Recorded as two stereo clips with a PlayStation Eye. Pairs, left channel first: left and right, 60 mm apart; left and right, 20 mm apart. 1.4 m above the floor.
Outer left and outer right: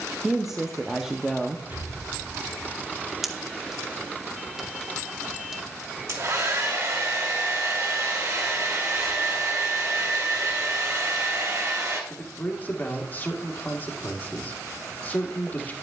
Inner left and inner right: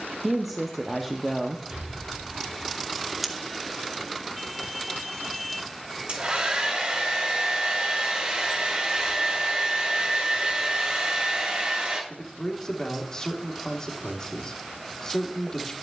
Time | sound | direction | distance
0.2 | a woman speaking | 5° right (ahead or behind) | 0.7 m
1.7 | an explosion | 40° right (ahead or behind) | 3 m
3.2 | a pop | 5° right (ahead or behind) | 1.0 m
6.1 | a hair dryer | 70° right (ahead or behind) | 2.5 m
12.1 | a man speaking | 30° left (ahead or behind) | 1.3 m